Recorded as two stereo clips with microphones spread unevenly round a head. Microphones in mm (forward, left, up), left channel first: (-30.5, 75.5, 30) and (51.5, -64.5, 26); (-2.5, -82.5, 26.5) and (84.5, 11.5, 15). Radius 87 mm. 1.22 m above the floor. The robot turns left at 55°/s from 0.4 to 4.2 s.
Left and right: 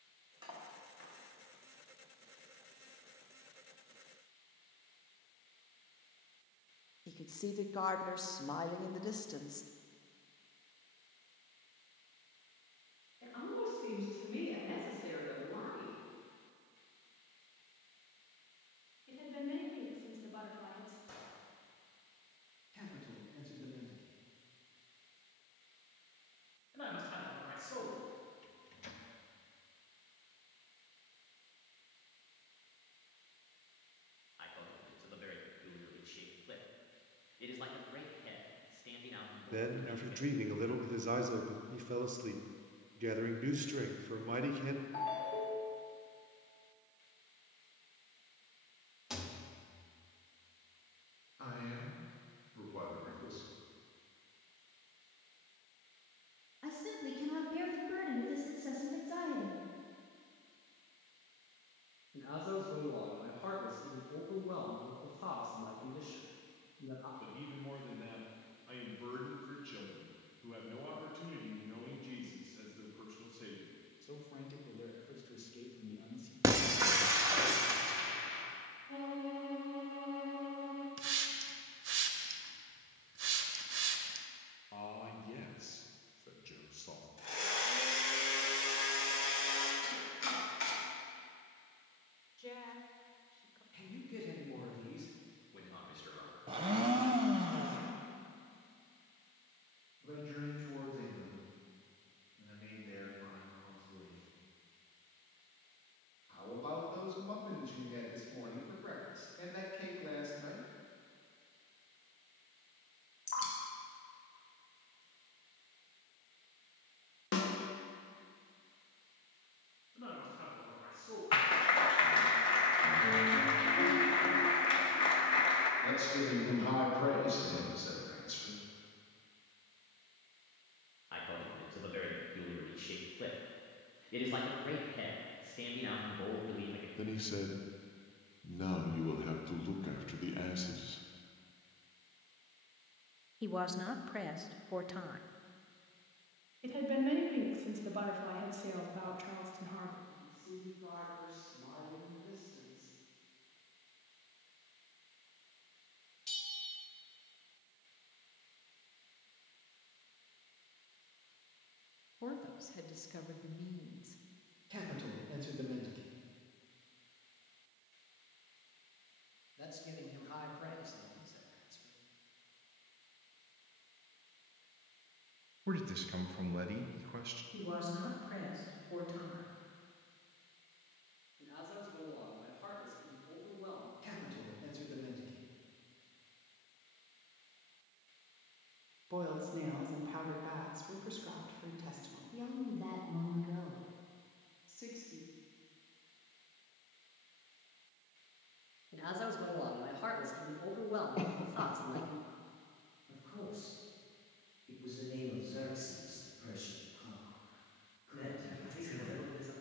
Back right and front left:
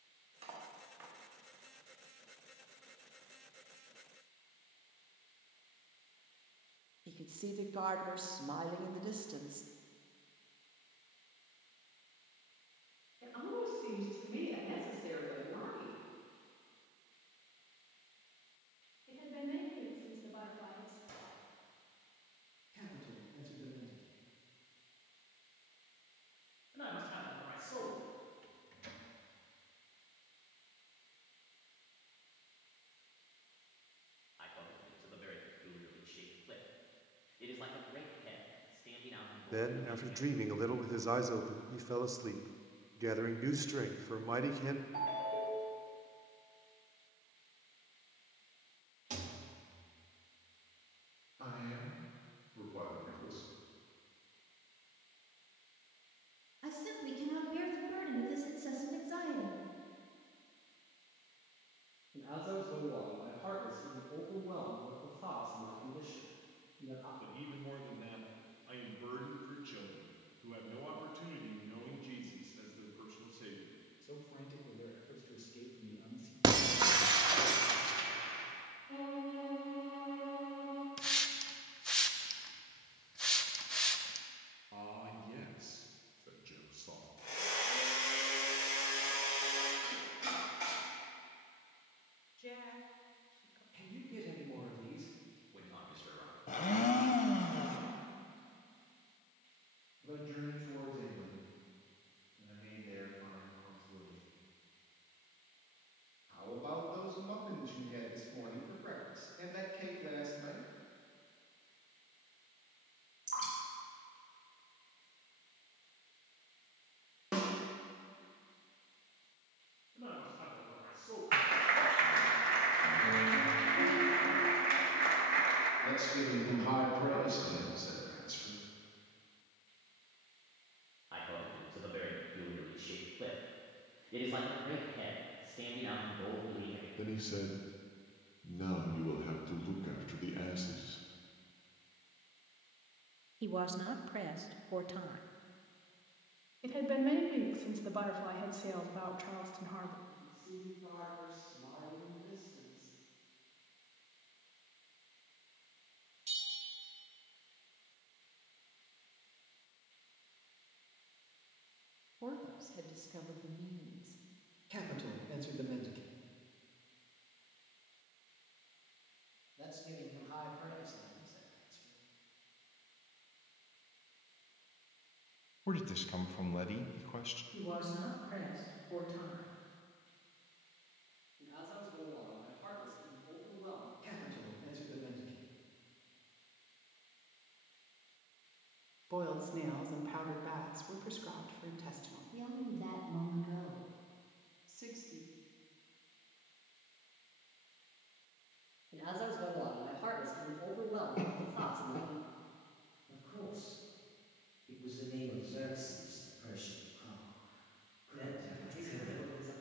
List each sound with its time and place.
0.4 s cutlery clinking: 5° left, 0.9 m; by 1.2 s 35° right, 0.9 m
7.1 s a woman speaking: 60° left, 0.6 m
13.2 s a woman speaking: 65° left, 3 m
19.1 s a woman speaking: 160° left, 2.5 m
21.1 s a gunshot: 40° left, 2 m
22.7 s a man speaking: 35° left, 2.5 m
26.7 s a man speaking: 175° left, 3 m
28.4 s a microwave: 70° left, 0.8 m
34.4 s a man speaking: 140° left, 1.5 m
39.5 s a man speaking: 15° right, 0.6 m
44.9 s a ringtone: 70° left, 2 m
49.1 s a rattle: 25° left, 0.8 m
51.4 s a man speaking: 100° left, 2.5 m
56.6 s a woman speaking: 35° left, 1.6 m
62.1 s a man speaking: 120° left, 1.0 m
67.2 s a man speaking: 35° left, 1.2 m
74.0 s a man speaking: 175° left, 1.1 m
76.4 s breaking glass: 5° left, 0.6 m
78.9 s a violin: 90° left, 3 m
81.0 s a hiss: 50° right, 0.6 m
84.7 s a man speaking: 70° left, 1.1 m
87.2 s a blender: 165° left, 1.6 m
89.8 s chopping: 120° left, 1.3 m
92.4 s a woman speaking: 170° right, 1.0 m
93.7 s a man speaking: 100° left, 2.5 m
96.5 s a blender: 115° right, 0.6 m
100.0 s a man speaking: 105° left, 2.5 m
106.3 s a man speaking: 70° left, 3 m
113.3 s dripping: 85° left, 1.7 m
117.3 s a snare drum: 130° left, 1.1 m
120.0 s a man speaking: 110° left, 1.8 m
121.3 s a clap: 60° left, 0.8 m
125.8 s a man speaking: 70° left, 3 m
131.1 s a man speaking: 100° left, 1.0 m
137.0 s a man speaking: 175° left, 0.8 m
143.4 s a woman speaking: 25° left, 0.6 m
146.6 s a woman speaking: 10° right, 1.2 m
150.1 s a woman speaking: 105° left, 2.5 m
156.3 s a bell: 30° left, 1.0 m
162.2 s a woman speaking: 100° left, 0.8 m
164.7 s a man speaking: straight ahead, 1.4 m
169.6 s a man speaking: 100° left, 1.5 m
175.7 s a man speaking: 95° right, 0.6 m
177.5 s a woman speaking: 135° left, 2.5 m
181.4 s a man speaking: 90° left, 2 m
184.0 s a man speaking: 145° left, 2.5 m
189.1 s a woman speaking: straight ahead, 1.4 m
192.3 s a woman speaking: 20° left, 1.2 m
194.7 s a woman speaking: 45° left, 1.9 m
198.9 s a man speaking: 105° left, 1.2 m
201.2 s a cough: straight behind, 0.7 m
203.1 s a man speaking: 150° left, 3 m
208.2 s a man speaking: 95° left, 3 m